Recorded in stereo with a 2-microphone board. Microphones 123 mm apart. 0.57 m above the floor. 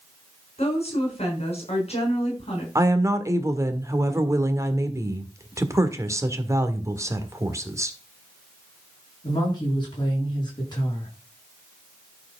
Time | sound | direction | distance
0.6 | a woman speaking | 55° left (ahead or behind) | 6 m
2.8 | a woman speaking | 25° right (ahead or behind) | 1.7 m
9.2 | a woman speaking | 35° left (ahead or behind) | 7.5 m